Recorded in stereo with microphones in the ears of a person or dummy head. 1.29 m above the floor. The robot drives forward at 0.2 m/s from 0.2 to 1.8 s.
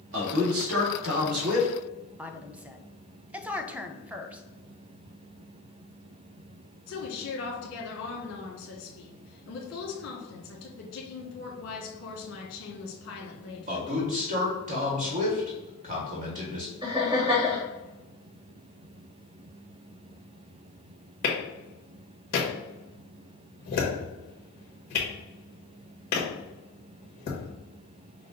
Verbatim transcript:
A good start, Tom Swift. Five of them said. It's our turn first. So we sheered off together, arm in arm, so to speak. And with fullest confidence, I took the jigging port-wise course my shameless pilot laid for. A good start, Tom Swift, complimented Miss...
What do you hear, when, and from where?
0.1 s a man speaking: 80° right, 1.9 m; by 1.7 s 85° right, 1.9 m
2.2 s a woman speaking: 10° right (ahead or behind), 0.5 m
6.9 s a woman speaking: 65° left (ahead or behind), 1.7 m
13.7 s a man speaking: 40° right (ahead or behind), 1.3 m
16.8 s laughter: 25° right (ahead or behind), 1.3 m
21.2 s a clap: 45° left (ahead or behind), 1.5 m